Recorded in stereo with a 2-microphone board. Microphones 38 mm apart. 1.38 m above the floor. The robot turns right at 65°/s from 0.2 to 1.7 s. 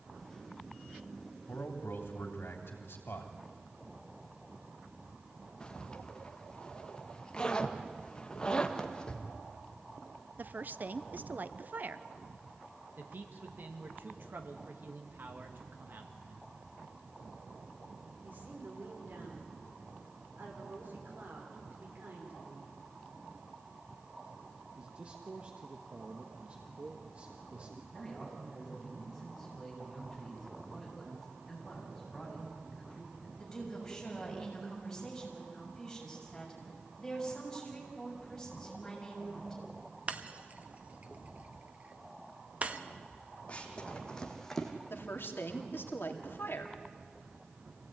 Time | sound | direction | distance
1.5 | a man speaking | 80° left | 3 m
5.6 | a zipper | 25° left (ahead or behind) | 1.6 m
10.4 | a woman speaking | 50° right (ahead or behind) | 0.7 m
13.0 | a man speaking | 60° right (ahead or behind) | 2.5 m
18.2 | a woman speaking | 55° right (ahead or behind) | 5.5 m
24.8 | a man speaking | 30° right (ahead or behind) | 1.4 m
27.9 | a man speaking | 5° left (ahead or behind) | 8.5 m
33.4 | a woman speaking | 15° left (ahead or behind) | 6.5 m
40.1 | breaking glass | 40° right (ahead or behind) | 1.1 m
43.5 | running footsteps | 35° left (ahead or behind) | 2.5 m
44.9 | a woman speaking | 70° left (ahead or behind) | 2.5 m